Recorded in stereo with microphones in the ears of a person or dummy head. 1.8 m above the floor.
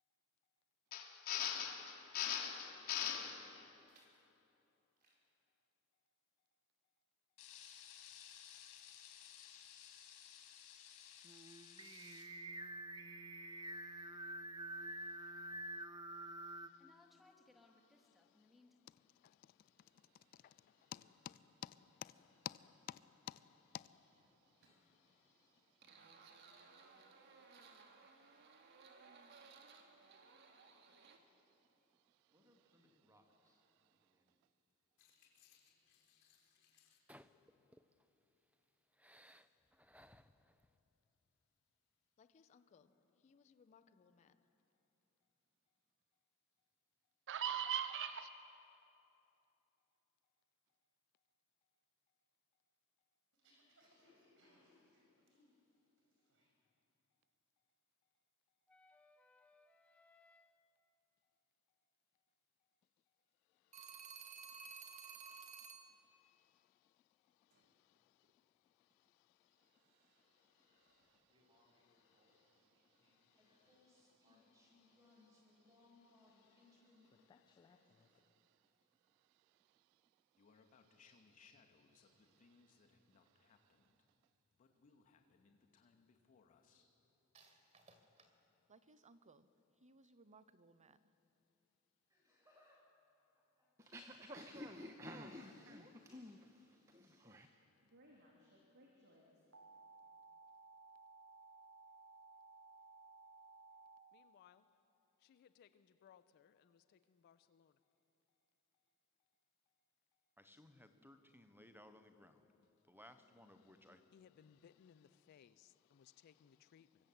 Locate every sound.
0.9 s a drill: 50° left (ahead or behind), 3.5 m
3.9 s crushing: 55° right (ahead or behind), 6.5 m
7.4 s frying: 35° left (ahead or behind), 1.9 m
11.2 s singing: 25° right (ahead or behind), 0.8 m
16.8 s a woman speaking: 5° right (ahead or behind), 3 m
18.9 s typing on a keyboard: 50° left (ahead or behind), 0.6 m
24.2 s a drawer: 75° right (ahead or behind), 6 m
25.8 s a zipper: 60° right (ahead or behind), 2 m
32.3 s a man speaking: 15° right (ahead or behind), 2.5 m
35.0 s keys jangling: 70° left (ahead or behind), 4.5 m
37.1 s breathing: 10° right (ahead or behind), 0.7 m
42.2 s a woman speaking: 35° left (ahead or behind), 1.3 m
47.3 s a scream: 70° right (ahead or behind), 0.8 m
53.3 s throat clearing: 65° right (ahead or behind), 5.5 m
58.7 s a flute: 5° left (ahead or behind), 1.3 m
63.7 s a phone ringing: 45° right (ahead or behind), 1.5 m
67.5 s breathing: 55° right (ahead or behind), 3 m
71.3 s a man speaking: 25° right (ahead or behind), 5.5 m
73.4 s a woman speaking: 20° right (ahead or behind), 9 m
77.1 s a man speaking: 25° left (ahead or behind), 1.1 m
80.4 s a man speaking: 45° left (ahead or behind), 2.5 m
87.3 s a rattle: 40° right (ahead or behind), 2.5 m
88.7 s a woman speaking: 35° right (ahead or behind), 0.8 m
92.1 s laughter: 15° right (ahead or behind), 9.5 m
93.8 s throat clearing: 15° right (ahead or behind), 0.9 m
97.8 s a woman speaking: 55° right (ahead or behind), 3 m
99.5 s an alarm: 70° right (ahead or behind), 1.5 m
104.1 s a woman speaking: 50° left (ahead or behind), 1.0 m
110.4 s a man speaking: 5° right (ahead or behind), 1.3 m
114.1 s a woman speaking: 60° left (ahead or behind), 0.8 m